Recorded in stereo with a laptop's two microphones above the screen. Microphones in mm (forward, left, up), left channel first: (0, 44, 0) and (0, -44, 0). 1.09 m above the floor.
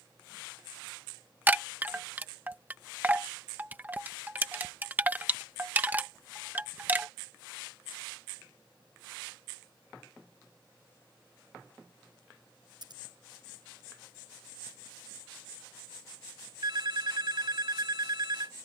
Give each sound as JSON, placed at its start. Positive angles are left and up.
{"t": 1.5, "sound": "a chime", "side_deg": -20}
{"t": 12.8, "sound": "scissors", "side_deg": -55}
{"t": 16.6, "sound": "a phone ringing", "side_deg": -60}